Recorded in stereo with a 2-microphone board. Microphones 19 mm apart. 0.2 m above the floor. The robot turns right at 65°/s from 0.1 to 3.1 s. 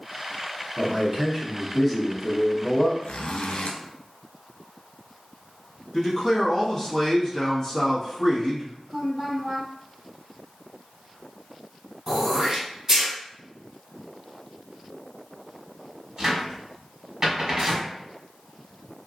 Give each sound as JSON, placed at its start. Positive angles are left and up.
{"t": 0.8, "sound": "a man speaking", "side_deg": -20, "distance_m": 1.0}
{"t": 3.0, "sound": "a zipper", "side_deg": 80, "distance_m": 0.6}
{"t": 5.9, "sound": "a man speaking", "side_deg": 15, "distance_m": 1.4}
{"t": 8.9, "sound": "a woman speaking", "side_deg": 15, "distance_m": 1.1}
{"t": 12.1, "sound": "throat clearing", "side_deg": -15, "distance_m": 1.3}
{"t": 16.2, "sound": "a cupboard door", "side_deg": -35, "distance_m": 1.4}